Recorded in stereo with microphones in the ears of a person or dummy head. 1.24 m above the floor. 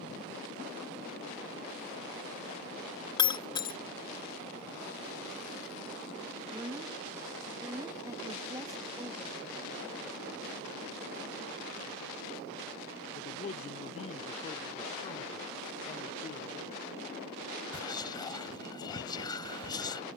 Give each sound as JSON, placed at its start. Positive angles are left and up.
{"t": 3.2, "sound": "breaking glass", "side_deg": 20}
{"t": 6.5, "sound": "a woman speaking", "side_deg": -15}
{"t": 13.2, "sound": "a man speaking", "side_deg": 30}
{"t": 17.7, "sound": "whispering", "side_deg": 15}